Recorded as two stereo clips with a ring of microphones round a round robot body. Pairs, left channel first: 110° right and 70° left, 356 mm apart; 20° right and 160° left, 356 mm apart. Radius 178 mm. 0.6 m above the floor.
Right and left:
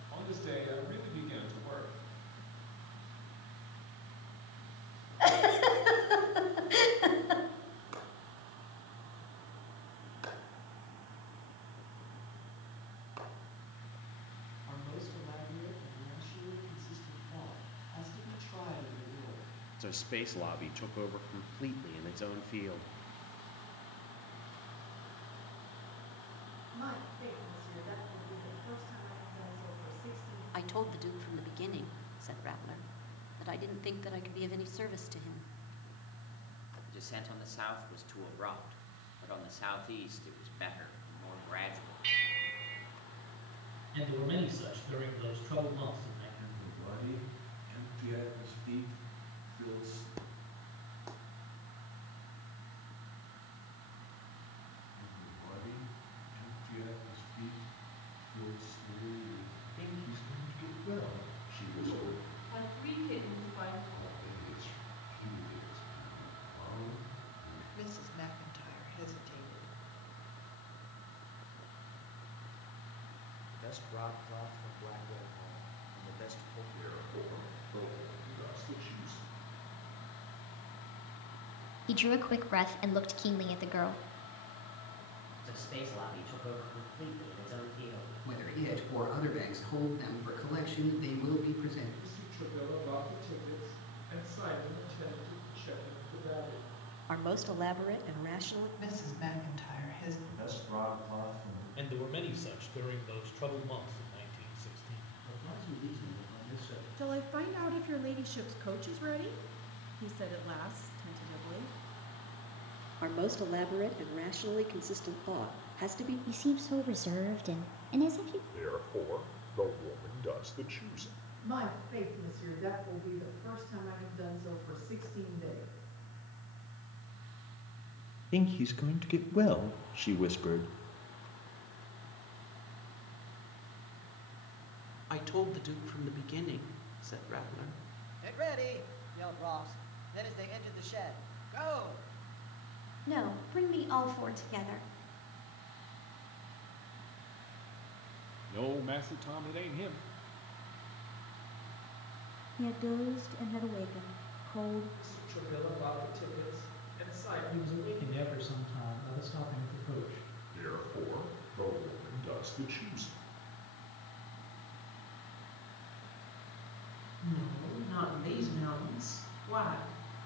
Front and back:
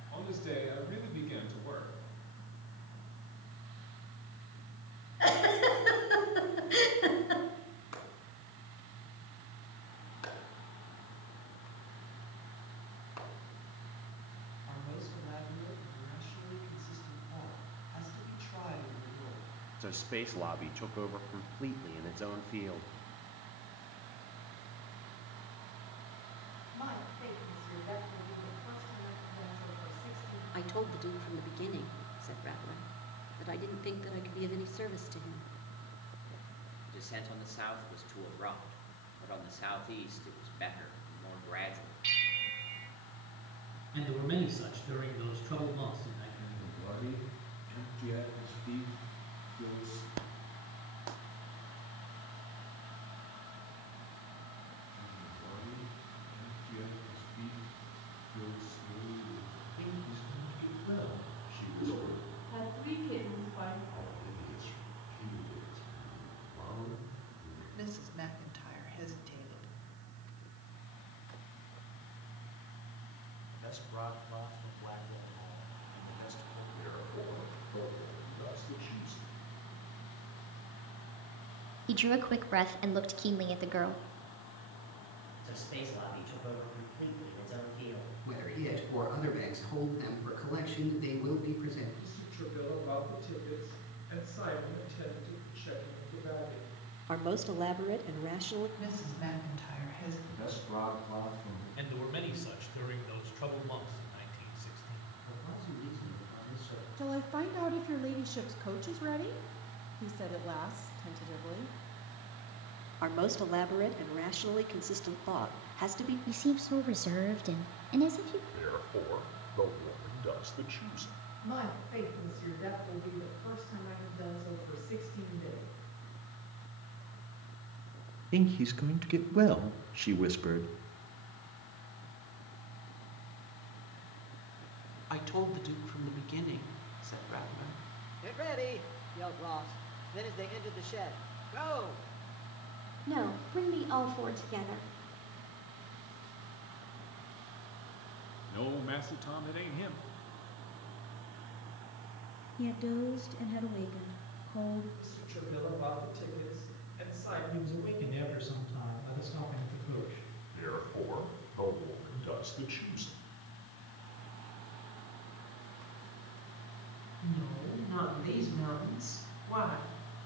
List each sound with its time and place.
0.1 s a man speaking: 45° left, 4.5 m
5.2 s a giggle: 80° right, 1.9 m
7.9 s chopping: 25° left, 3.5 m
14.7 s a man speaking: 35° right, 5 m
19.8 s a man speaking: 125° right, 0.9 m
26.7 s a woman speaking: 10° left, 3.5 m
30.5 s a woman speaking: 85° right, 1.2 m
36.9 s a man speaking: 75° right, 1.7 m
42.0 s a bell: 100° left, 2.5 m
43.9 s a man speaking: 80° left, 6.5 m
46.4 s a man speaking: 50° left, 6.5 m
50.2 s an explosion: 150° left, 0.6 m
55.0 s a man speaking: 85° right, 5 m
59.8 s a man speaking: 40° right, 7 m
61.8 s a woman speaking: 105° right, 7 m
63.9 s a man speaking: 105° right, 7 m
67.8 s a woman speaking: 155° right, 1.6 m
73.5 s a man speaking: 55° right, 2.5 m
76.7 s a man speaking: 25° left, 10 m
81.9 s a woman speaking: 150° right, 1.0 m
85.4 s a man speaking: 25° right, 7 m
88.2 s a man speaking: 65° right, 4.5 m
92.0 s a woman speaking: 25° left, 8 m
97.1 s a man speaking: 85° left, 1.1 m
98.8 s a woman speaking: 105° right, 5 m
100.3 s a man speaking: 55° left, 4 m
101.8 s a man speaking: 40° right, 2.5 m
105.2 s a man speaking: 55° right, 6 m
107.0 s a woman speaking: 85° left, 1.3 m
113.0 s a man speaking: 130° left, 1.2 m
116.3 s a woman speaking: 120° left, 0.7 m
118.5 s a man speaking: 155° left, 1.2 m
121.4 s a woman speaking: 10° left, 8 m
128.3 s a man speaking: 165° right, 0.8 m
135.1 s a woman speaking: 60° right, 1.6 m
138.2 s a man speaking: 65° left, 1.2 m
143.1 s a woman speaking: 125° right, 2.0 m
148.5 s a man speaking: 5° left, 0.9 m
152.6 s a woman speaking: 35° right, 1.1 m
155.0 s a woman speaking: 65° right, 9.5 m
157.5 s a man speaking: 60° right, 9 m
160.5 s a man speaking: 5° left, 3.5 m
167.2 s a woman speaking: 60° right, 6 m